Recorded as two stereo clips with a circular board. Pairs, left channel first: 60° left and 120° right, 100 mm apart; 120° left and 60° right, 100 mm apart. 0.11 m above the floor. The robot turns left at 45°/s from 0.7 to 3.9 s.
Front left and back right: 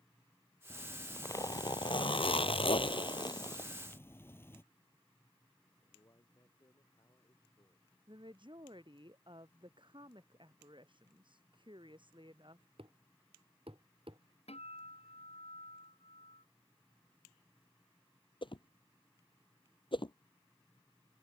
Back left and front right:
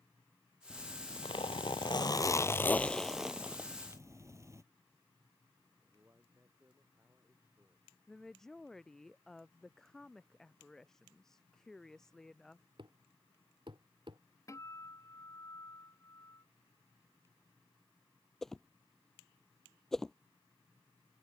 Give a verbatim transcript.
The majority of the comic apparitions, curiously enough,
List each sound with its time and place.
0.7 s a zipper: 140° left; by 4.6 s 5° right
5.8 s a man speaking: 5° left
8.1 s a woman speaking: 155° right
12.8 s a thud: 95° right
14.5 s a guitar: 60° left
18.4 s a whoosh: 35° left